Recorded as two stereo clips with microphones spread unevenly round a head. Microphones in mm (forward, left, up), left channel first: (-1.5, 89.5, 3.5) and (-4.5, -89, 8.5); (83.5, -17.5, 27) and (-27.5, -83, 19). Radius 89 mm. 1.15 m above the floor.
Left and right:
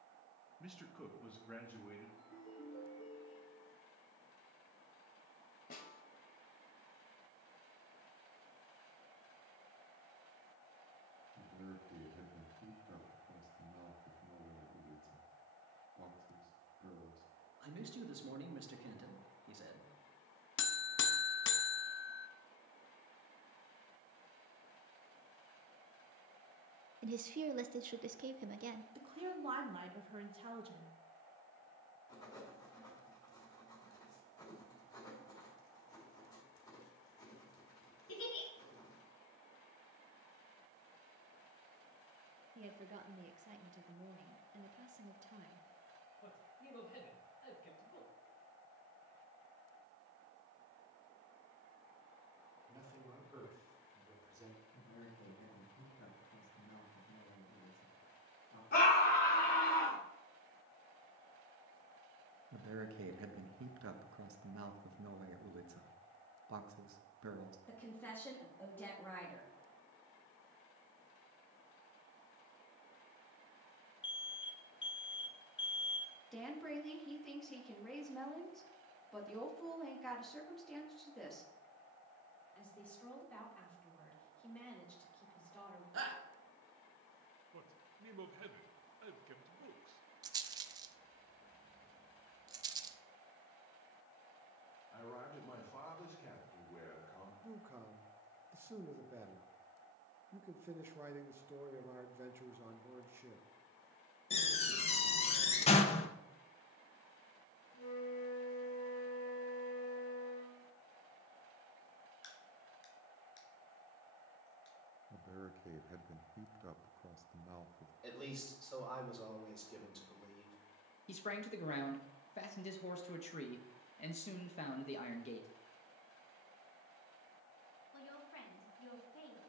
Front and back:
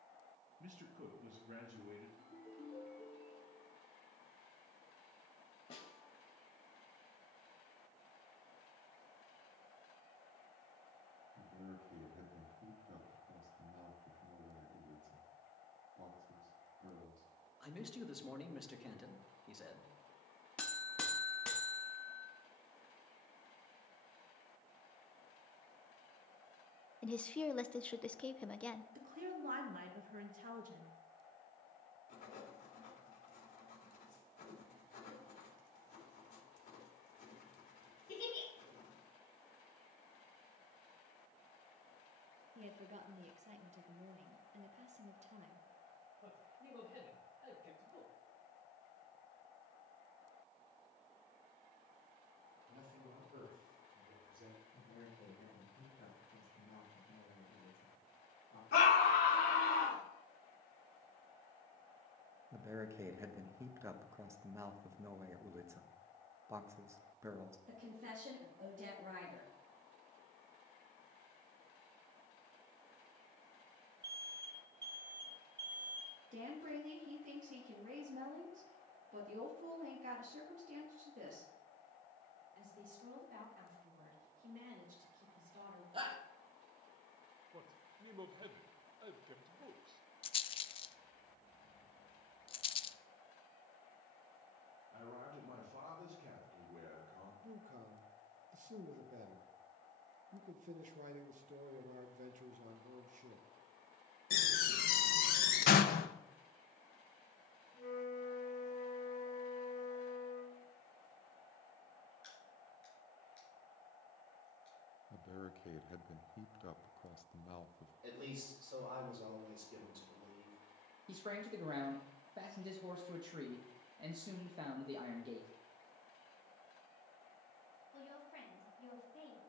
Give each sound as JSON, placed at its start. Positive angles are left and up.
{"t": 0.6, "sound": "a man speaking", "azimuth_deg": -175, "distance_m": 1.2}
{"t": 2.2, "sound": "a ringtone", "azimuth_deg": 90, "distance_m": 5.5}
{"t": 5.7, "sound": "a snare drum", "azimuth_deg": 65, "distance_m": 1.2}
{"t": 11.3, "sound": "a man speaking", "azimuth_deg": -135, "distance_m": 2.0}
{"t": 17.6, "sound": "a man speaking", "azimuth_deg": -60, "distance_m": 1.8}
{"t": 20.6, "sound": "a buzzer", "azimuth_deg": 115, "distance_m": 0.8}
{"t": 27.0, "sound": "a woman speaking", "azimuth_deg": -50, "distance_m": 0.6}
{"t": 28.9, "sound": "a woman speaking", "azimuth_deg": -150, "distance_m": 1.5}
{"t": 32.1, "sound": "writing", "azimuth_deg": 20, "distance_m": 3.0}
{"t": 38.1, "sound": "a giggle", "azimuth_deg": 75, "distance_m": 4.0}
{"t": 42.5, "sound": "a woman speaking", "azimuth_deg": -140, "distance_m": 1.1}
{"t": 46.2, "sound": "a man speaking", "azimuth_deg": 135, "distance_m": 5.0}
{"t": 52.7, "sound": "a man speaking", "azimuth_deg": -165, "distance_m": 4.0}
{"t": 54.7, "sound": "a man speaking", "azimuth_deg": 65, "distance_m": 5.5}
{"t": 58.7, "sound": "a scream", "azimuth_deg": 45, "distance_m": 2.5}
{"t": 62.5, "sound": "a man speaking", "azimuth_deg": -80, "distance_m": 1.2}
{"t": 67.7, "sound": "a woman speaking", "azimuth_deg": 170, "distance_m": 2.0}
{"t": 74.0, "sound": "an alarm", "azimuth_deg": 150, "distance_m": 1.0}
{"t": 76.3, "sound": "a woman speaking", "azimuth_deg": 175, "distance_m": 2.5}
{"t": 82.5, "sound": "a woman speaking", "azimuth_deg": 170, "distance_m": 3.5}
{"t": 85.9, "sound": "a shout", "azimuth_deg": -105, "distance_m": 1.9}
{"t": 87.5, "sound": "a man speaking", "azimuth_deg": -95, "distance_m": 1.0}
{"t": 90.2, "sound": "a rattle", "azimuth_deg": -20, "distance_m": 0.6}
{"t": 94.9, "sound": "a man speaking", "azimuth_deg": 165, "distance_m": 3.0}
{"t": 97.4, "sound": "a man speaking", "azimuth_deg": -170, "distance_m": 1.1}
{"t": 104.3, "sound": "a door slam", "azimuth_deg": 30, "distance_m": 0.8}
{"t": 107.7, "sound": "a flute", "azimuth_deg": 80, "distance_m": 3.5}
{"t": 112.2, "sound": "a crack", "azimuth_deg": 115, "distance_m": 3.0}
{"t": 115.1, "sound": "a man speaking", "azimuth_deg": -15, "distance_m": 0.6}
{"t": 118.0, "sound": "a man speaking", "azimuth_deg": 175, "distance_m": 4.5}
{"t": 121.1, "sound": "a man speaking", "azimuth_deg": 145, "distance_m": 1.0}
{"t": 127.9, "sound": "a woman speaking", "azimuth_deg": 85, "distance_m": 3.0}